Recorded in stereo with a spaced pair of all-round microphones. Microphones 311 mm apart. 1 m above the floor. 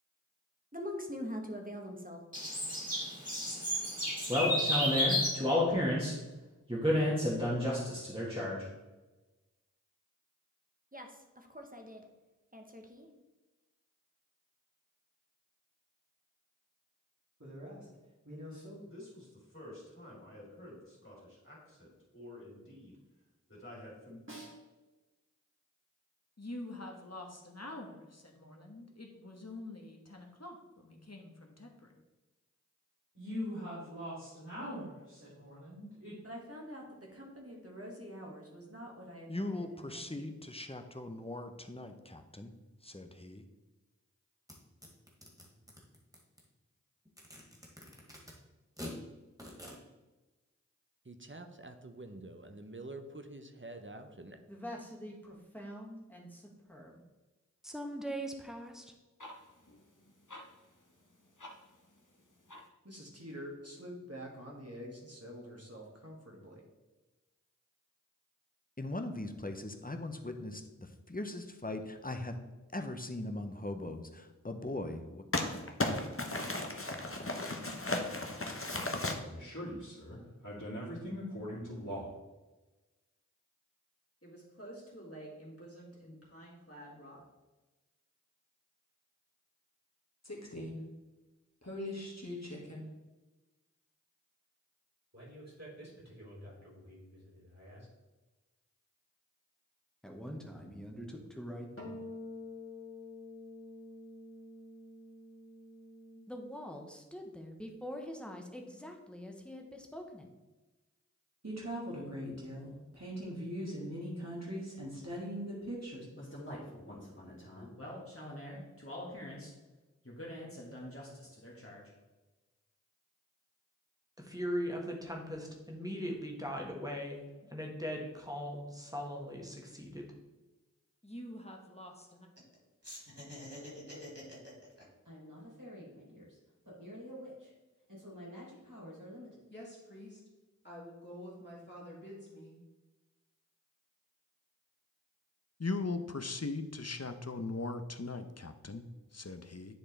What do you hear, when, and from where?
0.7 s a woman speaking: 30° right (ahead or behind), 1.0 m
2.3 s a bird: 25° right (ahead or behind), 2 m
4.3 s a man speaking: 20° right (ahead or behind), 1.3 m
10.9 s a woman speaking: 30° right (ahead or behind), 0.8 m
17.4 s a man speaking: 70° right (ahead or behind), 2.5 m
18.9 s a man speaking: 45° left (ahead or behind), 3 m
24.3 s a snare drum: 40° right (ahead or behind), 1.5 m
26.4 s a woman speaking: 55° left (ahead or behind), 1.1 m
33.1 s a woman speaking: 60° right (ahead or behind), 3.5 m
36.2 s a woman speaking: 50° right (ahead or behind), 1.5 m
39.3 s a man speaking: 20° left (ahead or behind), 0.6 m
44.5 s tearing paper: 10° right (ahead or behind), 1.5 m
51.0 s a man speaking: 40° right (ahead or behind), 0.6 m
54.5 s a man speaking: 5° left (ahead or behind), 1.6 m
57.6 s a woman speaking: centre (ahead or behind), 0.6 m
59.2 s ticking: 80° left, 0.8 m
62.9 s a man speaking: 55° right (ahead or behind), 1.6 m
68.8 s a man speaking: 30° left (ahead or behind), 0.6 m
75.3 s crumpling: 45° left (ahead or behind), 0.7 m
79.2 s a man speaking: 80° left, 2 m
84.2 s a woman speaking: 50° left (ahead or behind), 2.5 m
90.2 s a woman speaking: 60° left (ahead or behind), 1.6 m
95.1 s a man speaking: 60° right (ahead or behind), 3.5 m
100.0 s a man speaking: centre (ahead or behind), 1.2 m
101.8 s a guitar: 45° left (ahead or behind), 2 m
106.3 s a woman speaking: 5° left (ahead or behind), 0.8 m
111.4 s a woman speaking: 60° right (ahead or behind), 1.6 m
116.2 s a man speaking: 40° left (ahead or behind), 2.5 m
117.8 s a man speaking: 45° left (ahead or behind), 1.5 m
124.2 s a woman speaking: 10° right (ahead or behind), 1.3 m
131.0 s a woman speaking: 20° left (ahead or behind), 1.0 m
132.4 s laughter: 55° right (ahead or behind), 3 m
135.1 s a woman speaking: 85° right, 3.5 m
139.5 s a woman speaking: 35° left (ahead or behind), 1.8 m
145.6 s a man speaking: 55° left (ahead or behind), 0.5 m